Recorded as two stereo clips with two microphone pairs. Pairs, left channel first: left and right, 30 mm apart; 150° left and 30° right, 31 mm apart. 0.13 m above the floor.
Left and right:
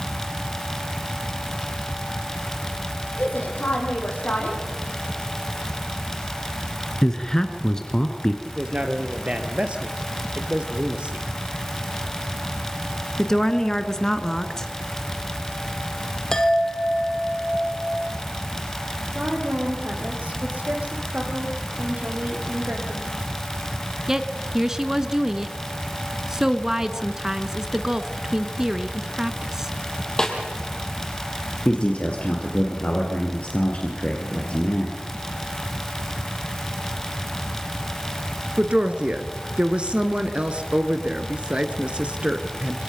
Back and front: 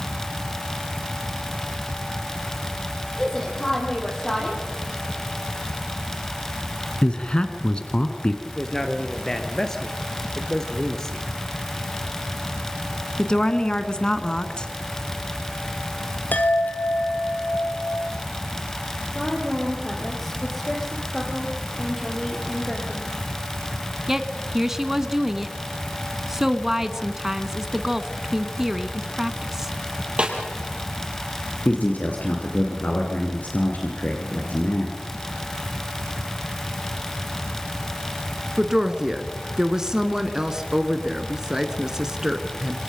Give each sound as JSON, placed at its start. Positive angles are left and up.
{"t": 3.2, "sound": "a woman speaking", "azimuth_deg": 80, "distance_m": 5.5}
{"t": 7.0, "sound": "a man speaking", "azimuth_deg": 145, "distance_m": 1.2}
{"t": 8.4, "sound": "a man speaking", "azimuth_deg": -140, "distance_m": 2.0}
{"t": 13.2, "sound": "a woman speaking", "azimuth_deg": 135, "distance_m": 1.4}
{"t": 16.3, "sound": "a chime", "azimuth_deg": 160, "distance_m": 1.5}
{"t": 19.1, "sound": "a woman speaking", "azimuth_deg": -130, "distance_m": 5.5}
{"t": 24.1, "sound": "a woman speaking", "azimuth_deg": -70, "distance_m": 1.1}
{"t": 30.2, "sound": "a snare drum", "azimuth_deg": 20, "distance_m": 4.0}
{"t": 31.6, "sound": "a man speaking", "azimuth_deg": 130, "distance_m": 3.0}
{"t": 38.6, "sound": "a woman speaking", "azimuth_deg": -85, "distance_m": 1.8}